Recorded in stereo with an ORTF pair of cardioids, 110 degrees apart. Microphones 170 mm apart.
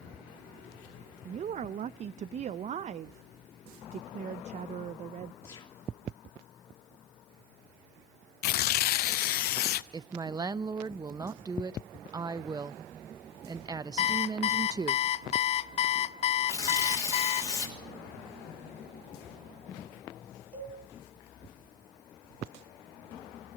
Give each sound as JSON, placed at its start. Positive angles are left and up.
{"t": 1.2, "sound": "a woman speaking", "azimuth_deg": -45, "distance_m": 0.5}
{"t": 5.4, "sound": "a gunshot", "azimuth_deg": 20, "distance_m": 3.0}
{"t": 8.4, "sound": "tearing paper", "azimuth_deg": 65, "distance_m": 0.7}
{"t": 9.9, "sound": "a woman speaking", "azimuth_deg": -20, "distance_m": 0.6}
{"t": 14.0, "sound": "an alarm clock", "azimuth_deg": 40, "distance_m": 0.5}
{"t": 16.5, "sound": "tearing paper", "azimuth_deg": 20, "distance_m": 2.5}
{"t": 20.5, "sound": "a cowbell", "azimuth_deg": -55, "distance_m": 9.5}